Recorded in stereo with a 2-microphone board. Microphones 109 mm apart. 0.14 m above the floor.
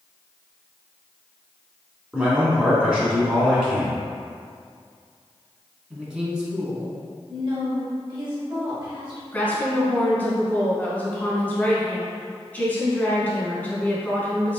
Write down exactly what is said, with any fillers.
For my own part, I shall do all I can. Grasping the horns of the bull that was upon his right hand, Jason dragged him until he had brought him to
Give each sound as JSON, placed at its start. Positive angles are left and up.
{"t": 2.1, "sound": "a man speaking", "side_deg": -10, "distance_m": 1.7}
{"t": 5.9, "sound": "a man speaking", "side_deg": -5, "distance_m": 1.2}
{"t": 7.3, "sound": "a woman speaking", "side_deg": -45, "distance_m": 1.9}
{"t": 9.3, "sound": "a woman speaking", "side_deg": 15, "distance_m": 1.0}